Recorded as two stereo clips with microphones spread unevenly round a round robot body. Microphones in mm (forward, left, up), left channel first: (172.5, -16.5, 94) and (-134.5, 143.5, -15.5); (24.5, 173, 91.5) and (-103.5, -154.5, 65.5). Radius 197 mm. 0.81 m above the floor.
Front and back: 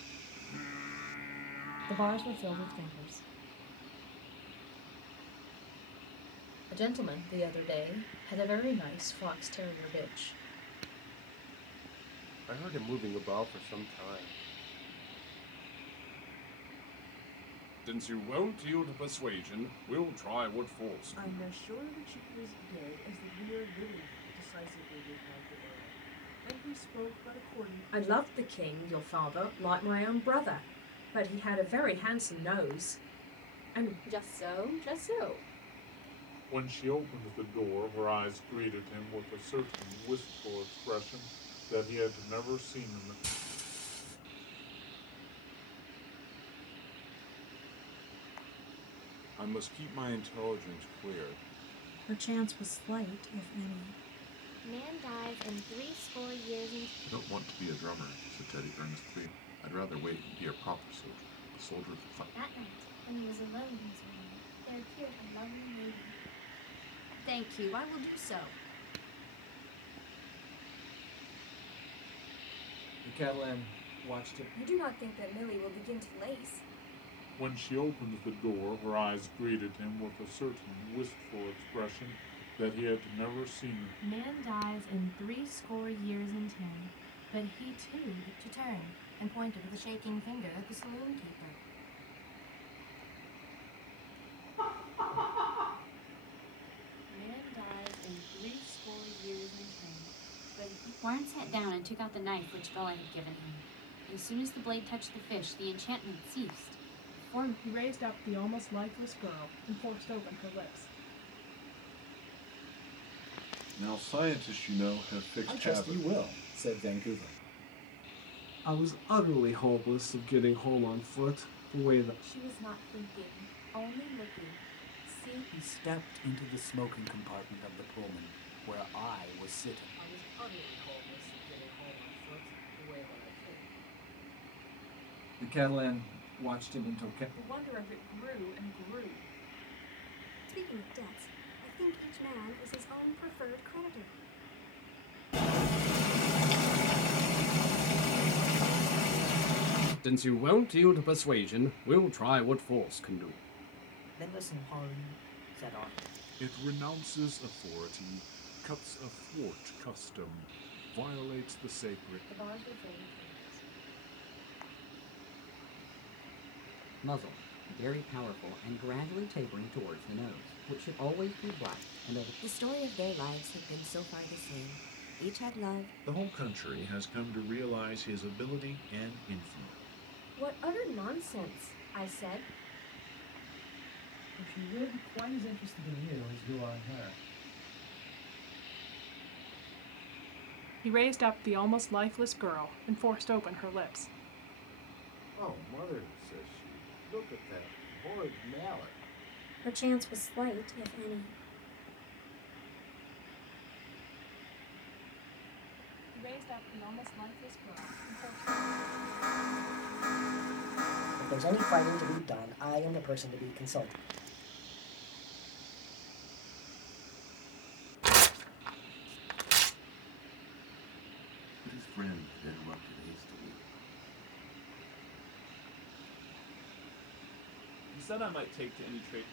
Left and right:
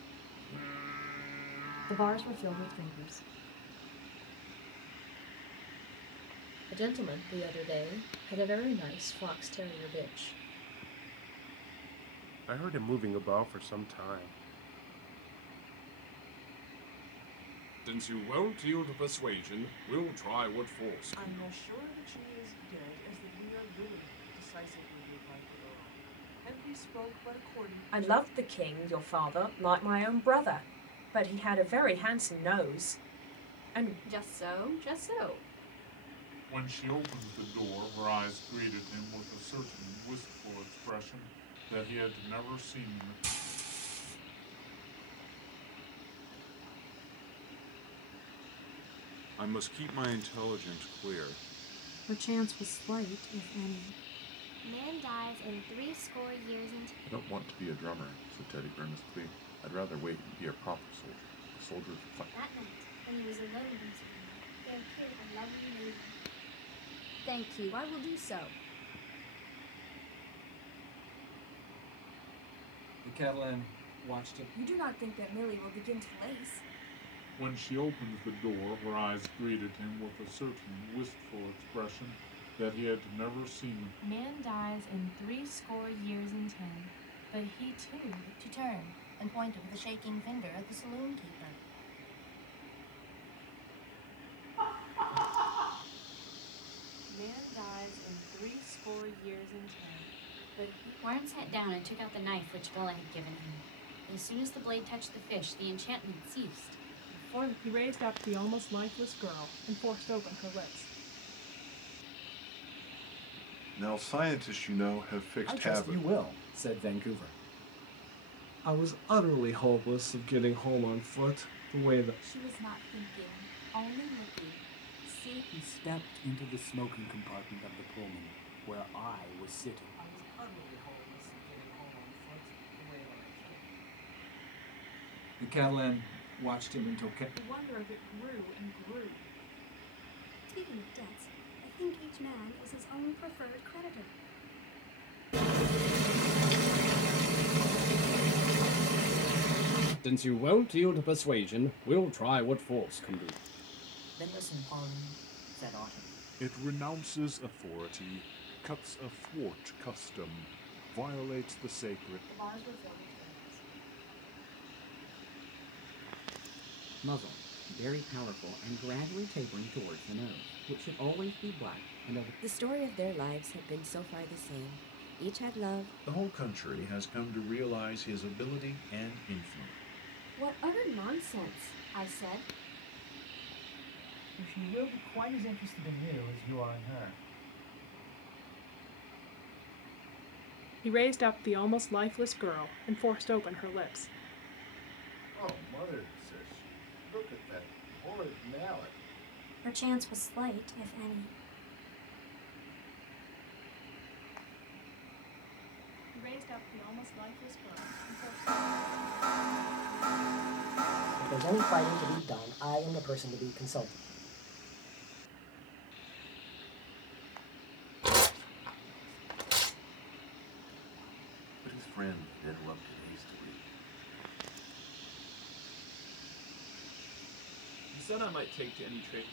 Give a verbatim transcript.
The bars were filled with fingers. A gentleman, the other day, had a very nice fox terrier bitch. I heard him moving about for some time. Since you won't yield to persuasion, we'll try what force. I'm not sure that she is dead, as the real really decisively did not belong. And we spoke but according to... I loved the king, your father, like my own brother, but he had a very handsome nose. And just so, just so. When she opened the door, her eyes greeted him with a certain wistful expression that he had never seen in the... I must keep my intelligence clear. Her chance was slight, if any. Man dies in three score years and... I don't want to be a drummer, said Teddy earnestly. I'd rather wait and be a proper soldier. A soldier to fight. That night, when he was alone in his room, there appeared a lovely maiden. Thank you, I will do so. The Catalan watched him. You do not think that Millie will begin to lace? When she opened the door, her eyes greeted him with a certain wistful expression that he had never seen. Man dies in three score years and ten, but he too to turn, and pointed with a shaking finger at the saloon keeper. Man dies in three score years and ten, but he... Warren sat down and took out the knife which Bella had given him. As soon as the blade touched the fish, the enchantment ceased. He raised up the almost lifeless girl and forced open her lips. Now scientists, you know, have fixed habits. I trust you will, said Vancouver. I was utterly hopeless of getting home on foot, the way that... She was not thinking, only looking. See? He stepped into the smoking compartment of the Pullman, where I was sitting. I was utterly hopeless of getting home on foot, the way that I came. The Catalan watched him until... Ca I wonder if it grew and grew. Speaking of debts, I think each man is his own preferred creditor. Since you won't yield to persuasion, we'll try what force can do. Then listen, Parliament, said Arthur. It renounces authority, cuts athwart custom, violates the sacred... The bars were filled with fingers. Muzzle, very powerful and gradually tapering towards the nose, which should always be black and of... The story of their lives had been so far the same. Each had love. The whole country has come to realize his ability and influence. What utter nonsense, I said. She will be quite as interested in you as you are in her. He raised up the almost lifeless girl and forced open her lips. Oh, Mother, says she, look at that horrid mallet. Her chance was slight, if any. He raised up the almost lifeless girl and forced open her lips. If there's any fighting to be done, I am the person to be consulted. But his friend interrupted hastily. You said I might take to any trade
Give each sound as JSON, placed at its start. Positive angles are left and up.
{"t": 0.3, "sound": "singing", "azimuth_deg": -45, "distance_m": 1.4}
{"t": 1.9, "sound": "a woman speaking", "azimuth_deg": 100, "distance_m": 1.1}
{"t": 6.7, "sound": "a woman speaking", "azimuth_deg": -45, "distance_m": 1.3}
{"t": 12.5, "sound": "a man speaking", "azimuth_deg": -145, "distance_m": 0.5}
{"t": 17.9, "sound": "a man speaking", "azimuth_deg": -130, "distance_m": 1.1}
{"t": 21.1, "sound": "a woman speaking", "azimuth_deg": -90, "distance_m": 4.0}
{"t": 27.9, "sound": "a man speaking", "azimuth_deg": -100, "distance_m": 1.3}
{"t": 34.0, "sound": "a woman speaking", "azimuth_deg": -95, "distance_m": 2.5}
{"t": 36.5, "sound": "a man speaking", "azimuth_deg": -100, "distance_m": 2.5}
{"t": 43.2, "sound": "frying", "azimuth_deg": -115, "distance_m": 1.6}
{"t": 49.4, "sound": "a man speaking", "azimuth_deg": -150, "distance_m": 0.7}
{"t": 52.1, "sound": "a woman speaking", "azimuth_deg": 40, "distance_m": 1.2}
{"t": 54.6, "sound": "a woman speaking", "azimuth_deg": -140, "distance_m": 0.9}
{"t": 57.1, "sound": "a man speaking", "azimuth_deg": -20, "distance_m": 0.8}
{"t": 62.3, "sound": "a woman speaking", "azimuth_deg": -80, "distance_m": 2.0}
{"t": 67.2, "sound": "a woman speaking", "azimuth_deg": -15, "distance_m": 0.7}
{"t": 73.0, "sound": "a man speaking", "azimuth_deg": -75, "distance_m": 2.5}
{"t": 74.5, "sound": "a woman speaking", "azimuth_deg": -75, "distance_m": 1.2}
{"t": 77.4, "sound": "a man speaking", "azimuth_deg": -45, "distance_m": 1.6}
{"t": 84.0, "sound": "a woman speaking", "azimuth_deg": -90, "distance_m": 4.0}
{"t": 88.4, "sound": "a woman speaking", "azimuth_deg": -90, "distance_m": 4.0}
{"t": 94.6, "sound": "laughter", "azimuth_deg": -95, "distance_m": 1.6}
{"t": 97.1, "sound": "a woman speaking", "azimuth_deg": -100, "distance_m": 1.9}
{"t": 101.0, "sound": "a woman speaking", "azimuth_deg": -90, "distance_m": 3.5}
{"t": 107.6, "sound": "a woman speaking", "azimuth_deg": -95, "distance_m": 0.7}
{"t": 113.8, "sound": "a man speaking", "azimuth_deg": 165, "distance_m": 1.1}
{"t": 115.5, "sound": "a man speaking", "azimuth_deg": 175, "distance_m": 1.2}
{"t": 118.7, "sound": "a man speaking", "azimuth_deg": -85, "distance_m": 0.9}
{"t": 122.2, "sound": "a woman speaking", "azimuth_deg": -85, "distance_m": 1.8}
{"t": 125.5, "sound": "a man speaking", "azimuth_deg": -10, "distance_m": 1.0}
{"t": 130.0, "sound": "a man speaking", "azimuth_deg": -90, "distance_m": 4.5}
{"t": 135.4, "sound": "a man speaking", "azimuth_deg": -135, "distance_m": 1.5}
{"t": 137.3, "sound": "a woman speaking", "azimuth_deg": -5, "distance_m": 1.5}
{"t": 140.5, "sound": "a woman speaking", "azimuth_deg": 20, "distance_m": 1.3}
{"t": 145.3, "sound": "boiling", "azimuth_deg": -55, "distance_m": 1.7}
{"t": 150.0, "sound": "a man speaking", "azimuth_deg": 10, "distance_m": 0.5}
{"t": 154.2, "sound": "a man speaking", "azimuth_deg": -80, "distance_m": 1.6}
{"t": 156.4, "sound": "a man speaking", "azimuth_deg": 165, "distance_m": 0.5}
{"t": 162.3, "sound": "a woman speaking", "azimuth_deg": -110, "distance_m": 3.0}
{"t": 167.0, "sound": "a man speaking", "azimuth_deg": -60, "distance_m": 0.6}
{"t": 172.4, "sound": "a woman speaking", "azimuth_deg": -75, "distance_m": 0.5}
{"t": 176.1, "sound": "a man speaking", "azimuth_deg": 130, "distance_m": 1.1}
{"t": 180.4, "sound": "a woman speaking", "azimuth_deg": -85, "distance_m": 1.8}
{"t": 184.4, "sound": "a man speaking", "azimuth_deg": -100, "distance_m": 3.5}
{"t": 190.8, "sound": "a woman speaking", "azimuth_deg": 130, "distance_m": 0.7}
{"t": 195.3, "sound": "a man speaking", "azimuth_deg": -80, "distance_m": 2.5}
{"t": 199.6, "sound": "a woman speaking", "azimuth_deg": -105, "distance_m": 2.5}
{"t": 206.1, "sound": "a woman speaking", "azimuth_deg": -105, "distance_m": 4.0}
{"t": 207.8, "sound": "a chime", "azimuth_deg": -95, "distance_m": 3.5}
{"t": 211.2, "sound": "a man speaking", "azimuth_deg": -15, "distance_m": 1.3}
{"t": 218.0, "sound": "tearing paper", "azimuth_deg": 175, "distance_m": 0.6}
{"t": 221.7, "sound": "a man speaking", "azimuth_deg": -95, "distance_m": 4.0}
{"t": 227.9, "sound": "a man speaking", "azimuth_deg": -135, "distance_m": 1.1}